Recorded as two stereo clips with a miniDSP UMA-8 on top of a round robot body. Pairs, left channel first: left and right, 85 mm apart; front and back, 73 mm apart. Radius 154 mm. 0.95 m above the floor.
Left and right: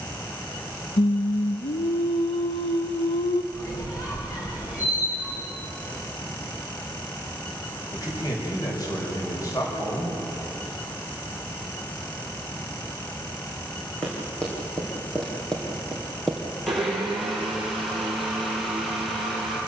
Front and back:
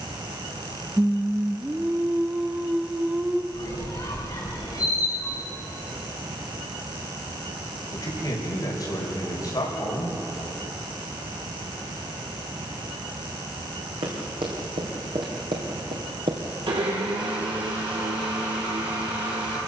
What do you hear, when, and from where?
1.0 s singing: 105° left, 0.5 m
3.5 s a squeak: 40° left, 7 m
7.9 s a man speaking: 45° left, 5.5 m
14.0 s running footsteps: 170° left, 4.5 m; by 16.4 s 175° right, 1.5 m
16.7 s a blender: straight behind, 5 m